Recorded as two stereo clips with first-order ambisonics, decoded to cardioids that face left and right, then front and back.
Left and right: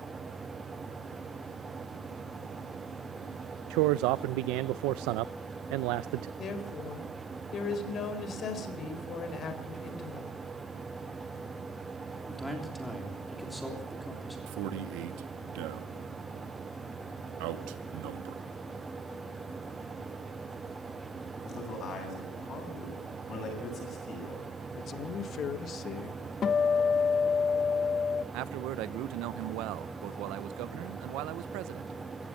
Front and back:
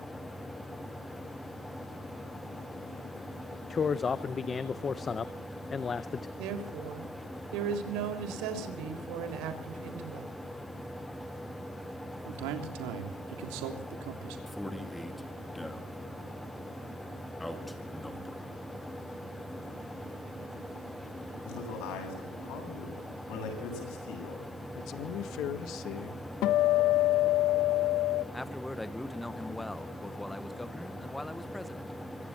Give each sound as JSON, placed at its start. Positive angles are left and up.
{"t": 3.7, "sound": "a man speaking", "azimuth_deg": -70, "distance_m": 0.6}
{"t": 6.4, "sound": "a woman speaking", "azimuth_deg": 150, "distance_m": 4.0}
{"t": 12.2, "sound": "a man speaking", "azimuth_deg": 180, "distance_m": 3.5}
{"t": 14.5, "sound": "a man speaking", "azimuth_deg": -85, "distance_m": 2.0}
{"t": 21.4, "sound": "a man speaking", "azimuth_deg": 30, "distance_m": 8.5}
{"t": 24.8, "sound": "a man speaking", "azimuth_deg": 35, "distance_m": 1.9}
{"t": 26.4, "sound": "a guitar", "azimuth_deg": 30, "distance_m": 0.9}
{"t": 28.3, "sound": "a man speaking", "azimuth_deg": -85, "distance_m": 0.7}